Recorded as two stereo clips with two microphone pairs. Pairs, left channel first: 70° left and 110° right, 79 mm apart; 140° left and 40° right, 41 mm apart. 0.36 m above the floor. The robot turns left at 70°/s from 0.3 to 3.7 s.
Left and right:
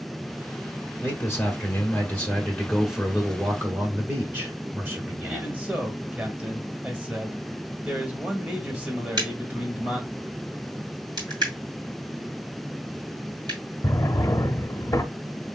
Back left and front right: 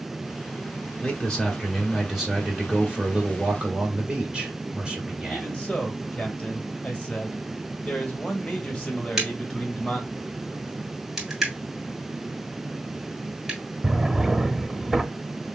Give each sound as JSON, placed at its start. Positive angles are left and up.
{"t": 1.0, "sound": "a man speaking", "azimuth_deg": 100, "distance_m": 1.6}
{"t": 5.3, "sound": "a man speaking", "azimuth_deg": -175, "distance_m": 1.6}
{"t": 9.2, "sound": "a crack", "azimuth_deg": -125, "distance_m": 3.5}
{"t": 13.8, "sound": "a drawer", "azimuth_deg": 35, "distance_m": 0.6}